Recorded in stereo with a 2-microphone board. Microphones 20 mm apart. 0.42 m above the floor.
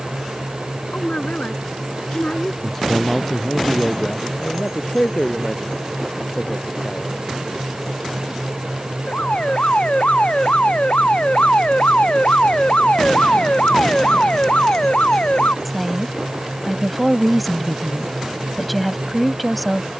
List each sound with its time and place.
0.9 s a woman speaking: 75° left (ahead or behind)
2.6 s a man speaking: 20° left (ahead or behind)
4.4 s a man speaking: 60° left (ahead or behind)
9.1 s an alarm: 80° left
15.7 s a woman speaking: 5° left (ahead or behind)